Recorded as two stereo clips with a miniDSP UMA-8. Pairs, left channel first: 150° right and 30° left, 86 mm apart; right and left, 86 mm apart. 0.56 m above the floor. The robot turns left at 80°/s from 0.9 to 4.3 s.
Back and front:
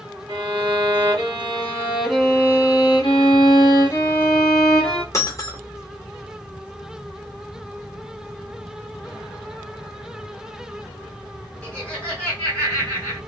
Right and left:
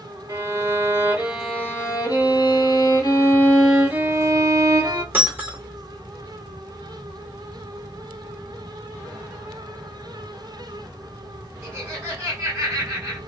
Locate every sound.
0.3 s a violin: 40° left, 0.9 m; by 5.0 s 130° left, 0.9 m
5.1 s breaking glass: 160° left, 1.4 m
11.6 s laughter: 140° left, 1.7 m